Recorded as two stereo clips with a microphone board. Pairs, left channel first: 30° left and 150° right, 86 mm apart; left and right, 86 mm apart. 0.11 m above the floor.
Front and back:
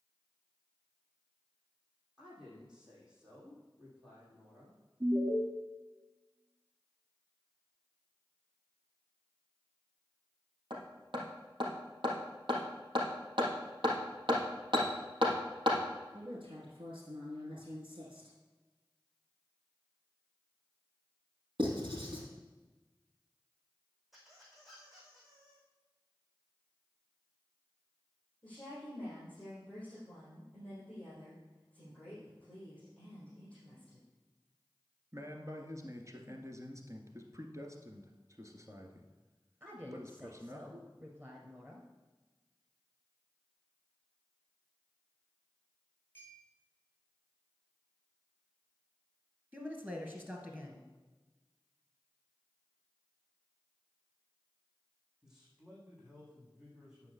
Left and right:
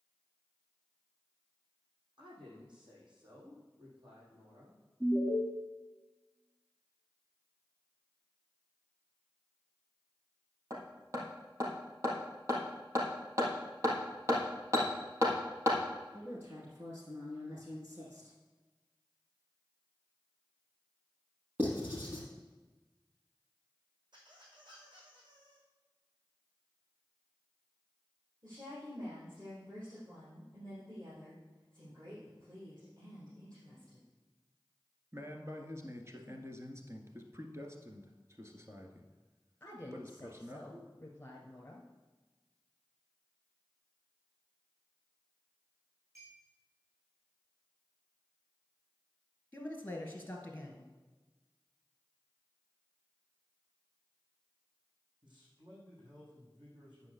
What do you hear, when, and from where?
2.2 s a woman speaking: 70° right, 5.5 m
5.0 s an alarm: 150° right, 2.5 m
10.7 s hammering: 140° right, 3 m
16.1 s a woman speaking: 155° right, 4 m
21.6 s writing: 155° right, 4 m
24.1 s a squeak: 60° right, 3.5 m
28.4 s a woman speaking: 45° right, 5 m
35.1 s a man speaking: 125° right, 1.5 m
39.6 s a woman speaking: 150° left, 1.6 m
46.1 s a clink: 35° right, 4.5 m
49.5 s a man speaking: 150° left, 2 m
55.2 s a man speaking: 65° right, 6 m